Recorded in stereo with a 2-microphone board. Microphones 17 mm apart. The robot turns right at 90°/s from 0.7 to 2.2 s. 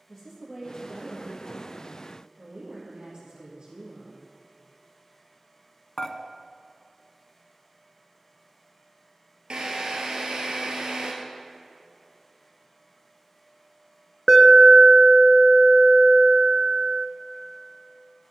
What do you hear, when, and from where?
0.1 s a woman speaking: 160° left, 4.5 m; by 4.3 s 65° right, 4.5 m
6.0 s dishes clattering: 20° left (ahead or behind), 0.7 m
9.5 s a drill: 70° right (ahead or behind), 1.9 m
14.3 s an alarm: 35° right (ahead or behind), 0.9 m